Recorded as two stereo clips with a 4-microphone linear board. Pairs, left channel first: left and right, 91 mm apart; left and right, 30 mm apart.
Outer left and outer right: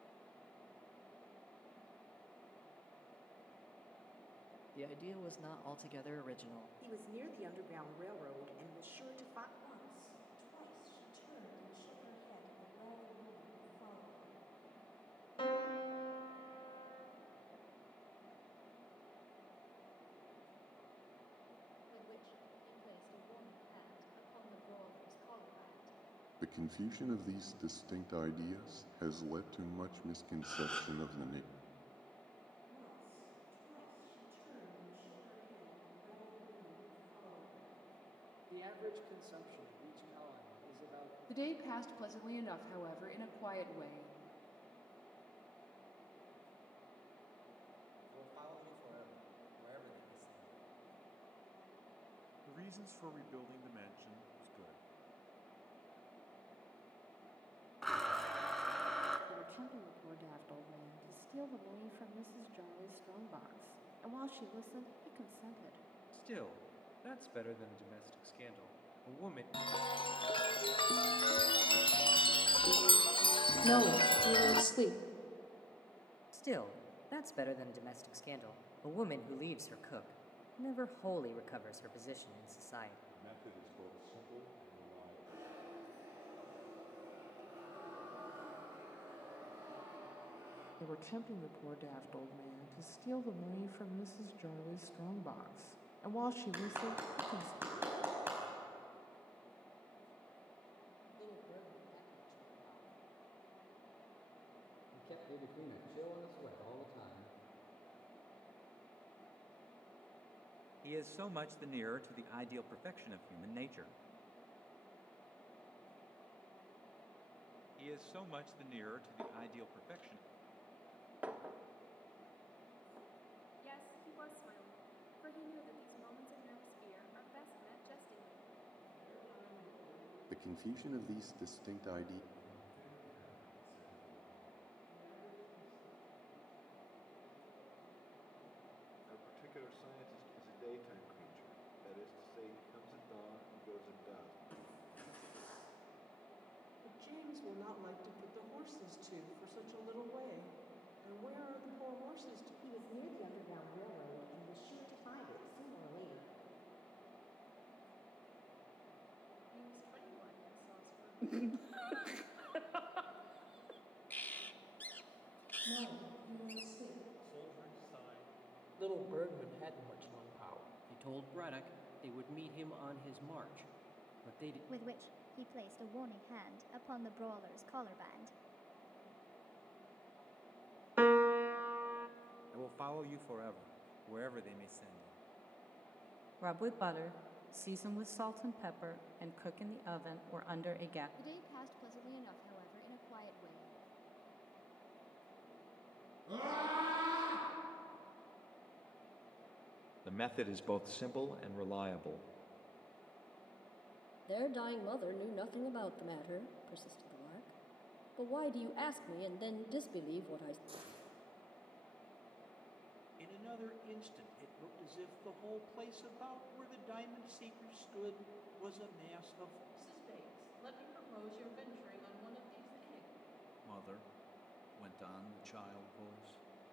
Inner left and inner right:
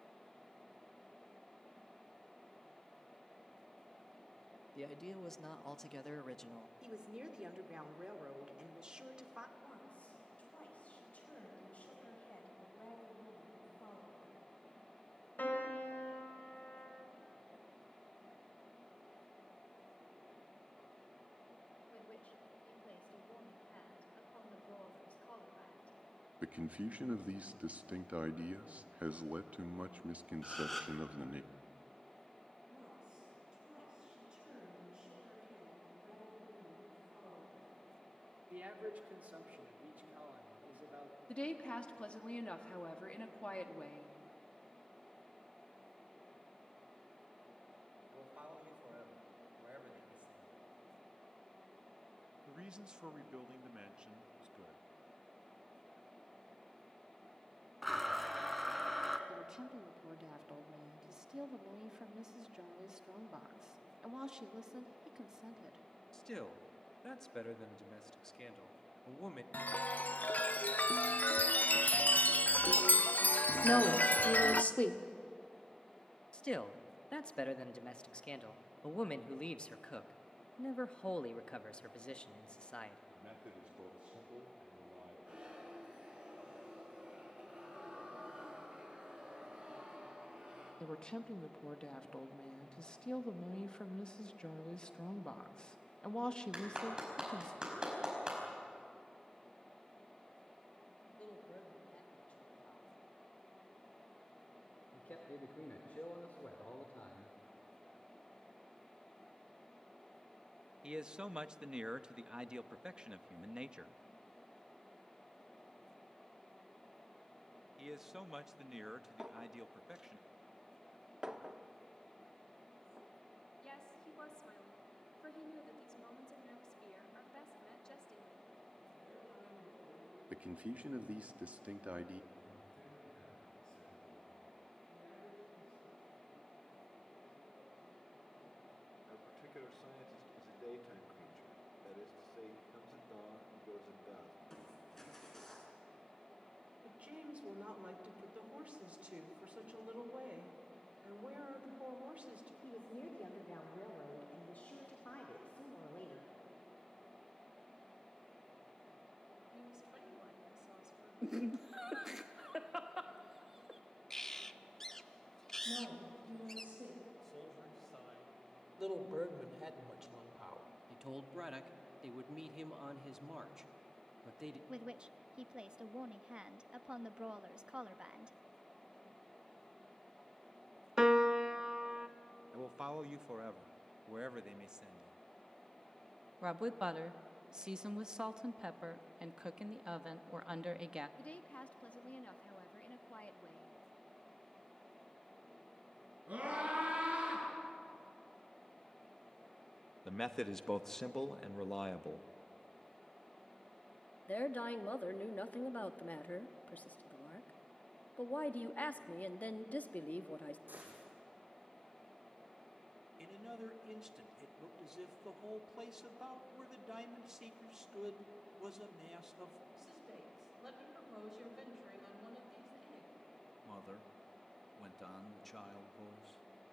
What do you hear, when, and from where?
4.8 s a man speaking: 15° left (ahead or behind), 0.6 m
6.8 s a woman speaking: 25° right (ahead or behind), 1.7 m
9.6 s a woman speaking: 55° left (ahead or behind), 5 m
15.4 s a piano: 80° left, 3.5 m
21.9 s a woman speaking: 55° left (ahead or behind), 3 m
26.4 s a man speaking: 50° right (ahead or behind), 0.8 m
30.4 s a gasp: 10° left (ahead or behind), 1.1 m
32.7 s a woman speaking: 25° right (ahead or behind), 10 m
38.5 s a man speaking: 55° right (ahead or behind), 2.5 m
41.3 s a woman speaking: 40° left (ahead or behind), 1.6 m
48.1 s a man speaking: 55° right (ahead or behind), 3 m
52.5 s a man speaking: 30° right (ahead or behind), 0.7 m
57.8 s a blender: centre (ahead or behind), 1.6 m
59.3 s a woman speaking: 25° right (ahead or behind), 1.3 m
66.1 s a man speaking: 15° left (ahead or behind), 1.0 m
69.5 s a chime: 70° left (ahead or behind), 0.5 m
73.6 s a woman speaking: 60° left (ahead or behind), 1.4 m
76.3 s a man speaking: 35° left (ahead or behind), 0.8 m
83.1 s a man speaking: 55° right (ahead or behind), 1.8 m
85.3 s a zipper: 35° right (ahead or behind), 10 m
90.8 s a woman speaking: 30° left (ahead or behind), 1.0 m
96.5 s a clap: 25° right (ahead or behind), 5 m
101.2 s a woman speaking: 45° left (ahead or behind), 3 m
104.9 s a man speaking: 70° left (ahead or behind), 1.7 m
110.8 s a man speaking: 30° right (ahead or behind), 0.6 m
117.8 s a man speaking: 10° right (ahead or behind), 0.6 m
119.2 s a clink: 20° right (ahead or behind), 1.0 m
123.6 s a woman speaking: 20° left (ahead or behind), 1.9 m
128.9 s a woman speaking: 15° left (ahead or behind), 7.5 m
130.3 s a man speaking: 45° right (ahead or behind), 1.0 m
132.3 s a man speaking: 25° left (ahead or behind), 9.5 m
134.9 s a man speaking: 30° left (ahead or behind), 9 m
139.1 s a man speaking: 15° left (ahead or behind), 1.5 m
144.4 s crushing: 15° left (ahead or behind), 4.5 m
146.8 s a woman speaking: 45° right (ahead or behind), 2.5 m
152.6 s a woman speaking: 65° left (ahead or behind), 2.5 m
159.5 s a woman speaking: 20° right (ahead or behind), 3 m
161.2 s laughter: 10° right (ahead or behind), 0.7 m
164.1 s a bird: 20° left (ahead or behind), 0.6 m
165.7 s a woman speaking: 75° right (ahead or behind), 4 m
167.2 s a man speaking: 10° left (ahead or behind), 4 m
168.8 s a woman speaking: 15° right (ahead or behind), 2 m
170.9 s a man speaking: 20° right (ahead or behind), 1.3 m
174.7 s a woman speaking: 30° right (ahead or behind), 0.6 m
181.0 s a piano: 20° right (ahead or behind), 0.7 m
182.5 s a man speaking: 25° right (ahead or behind), 0.5 m
186.4 s a woman speaking: 25° right (ahead or behind), 0.7 m
191.2 s a woman speaking: 45° left (ahead or behind), 0.9 m
196.3 s a scream: 50° right (ahead or behind), 9.5 m
200.1 s a man speaking: 15° left (ahead or behind), 0.7 m
204.3 s a woman speaking: 60° left (ahead or behind), 1.0 m
210.7 s a gunshot: 85° right, 5 m
213.2 s a man speaking: 15° right (ahead or behind), 1.4 m
219.7 s a woman speaking: 10° right (ahead or behind), 4 m
223.7 s a man speaking: 5° left (ahead or behind), 1.1 m